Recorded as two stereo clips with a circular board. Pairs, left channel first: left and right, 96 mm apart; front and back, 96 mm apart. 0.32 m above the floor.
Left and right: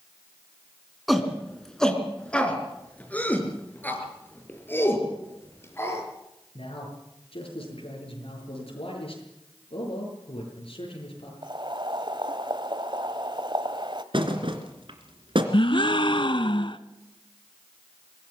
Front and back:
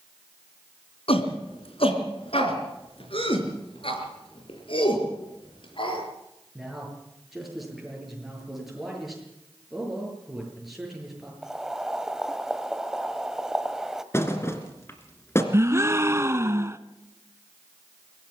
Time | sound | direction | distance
1.1 | a shout | straight ahead | 3.5 m
6.5 | a man speaking | 90° left | 7.5 m
11.4 | boiling | 95° right | 1.2 m
14.1 | a thud | 65° right | 2.5 m
15.5 | a gasp | 120° left | 0.8 m